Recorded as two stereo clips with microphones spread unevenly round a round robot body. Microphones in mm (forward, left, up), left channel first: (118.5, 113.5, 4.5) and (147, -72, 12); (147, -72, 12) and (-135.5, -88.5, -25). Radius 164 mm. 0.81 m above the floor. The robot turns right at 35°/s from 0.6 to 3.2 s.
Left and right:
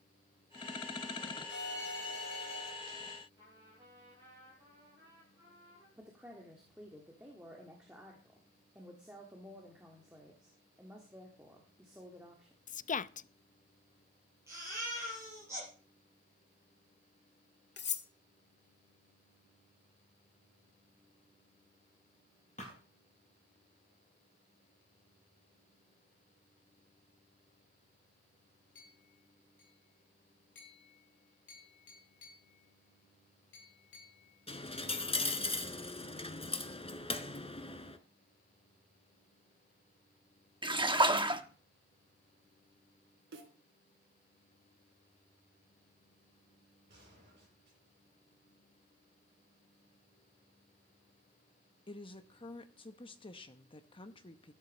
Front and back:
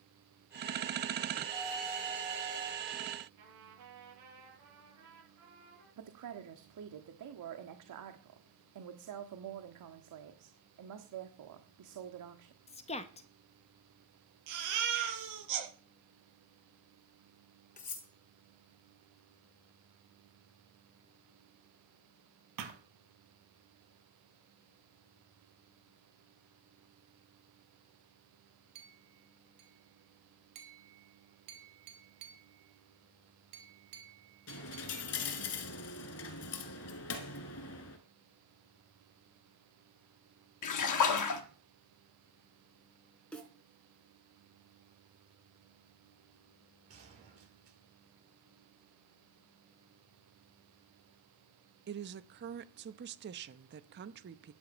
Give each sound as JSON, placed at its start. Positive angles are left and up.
{"t": 1.5, "sound": "a violin", "azimuth_deg": 80, "distance_m": 4.0}
{"t": 3.4, "sound": "a trumpet", "azimuth_deg": -160, "distance_m": 8.5}
{"t": 6.0, "sound": "a woman speaking", "azimuth_deg": -165, "distance_m": 1.4}
{"t": 12.7, "sound": "a woman speaking", "azimuth_deg": 75, "distance_m": 0.5}
{"t": 14.5, "sound": "a baby crying", "azimuth_deg": -165, "distance_m": 6.5}
{"t": 17.8, "sound": "cutlery clinking", "azimuth_deg": 70, "distance_m": 1.2}
{"t": 22.6, "sound": "a thud", "azimuth_deg": 165, "distance_m": 1.7}
{"t": 28.8, "sound": "a clink", "azimuth_deg": 155, "distance_m": 3.0}
{"t": 34.5, "sound": "a dropped coin", "azimuth_deg": 40, "distance_m": 1.6}
{"t": 40.6, "sound": "a splash", "azimuth_deg": -15, "distance_m": 1.5}
{"t": 43.3, "sound": "a snare drum", "azimuth_deg": -80, "distance_m": 3.5}
{"t": 46.9, "sound": "a gunshot", "azimuth_deg": -140, "distance_m": 8.0}
{"t": 51.9, "sound": "a woman speaking", "azimuth_deg": 155, "distance_m": 0.6}